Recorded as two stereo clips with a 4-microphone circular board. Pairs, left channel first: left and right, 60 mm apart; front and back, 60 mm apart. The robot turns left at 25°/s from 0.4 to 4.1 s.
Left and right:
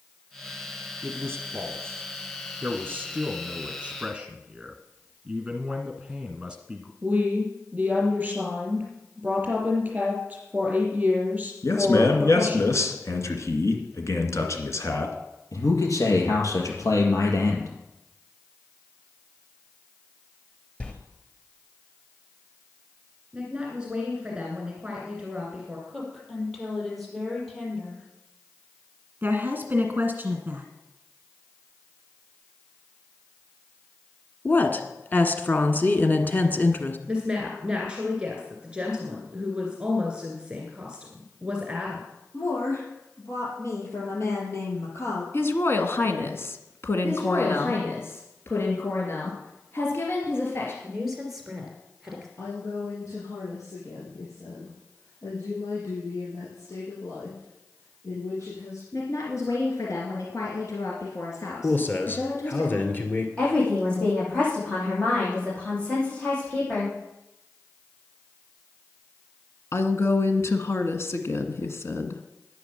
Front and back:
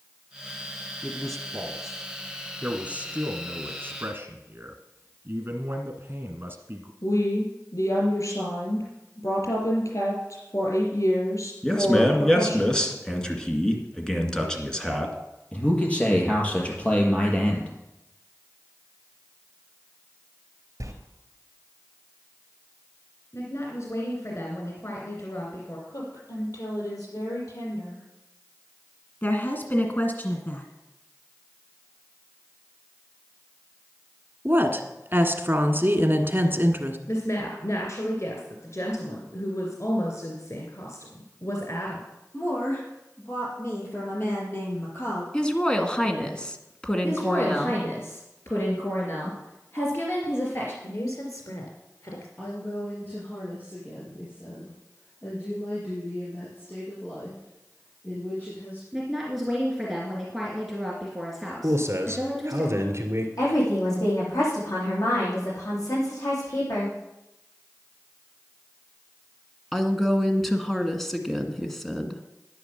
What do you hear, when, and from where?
1.0 s a man speaking: 90° right, 1.5 m; by 6.9 s 165° right, 1.5 m
7.0 s a woman speaking: 25° right, 5 m
11.6 s a man speaking: 75° left, 2.5 m
15.5 s a man speaking: 70° left, 4 m
20.8 s a sliding door: 160° left, 1.8 m
23.3 s a woman speaking: 20° right, 2.5 m
25.9 s a woman speaking: straight ahead, 5.5 m
29.2 s a woman speaking: 45° right, 1.8 m
34.5 s a woman speaking: 140° left, 1.5 m
37.1 s a woman speaking: 20° right, 2 m
42.3 s a woman speaking: 50° left, 6 m
45.3 s a woman speaking: 70° left, 1.6 m
47.0 s a woman speaking: 45° left, 3 m
50.8 s a woman speaking: 5° right, 3 m
52.4 s a woman speaking: 60° left, 5 m
58.9 s a woman speaking: 90° left, 3 m
61.6 s a man speaking: 140° left, 2.5 m
63.4 s a woman speaking: 20° left, 8 m
69.7 s a woman speaking: 85° left, 1.6 m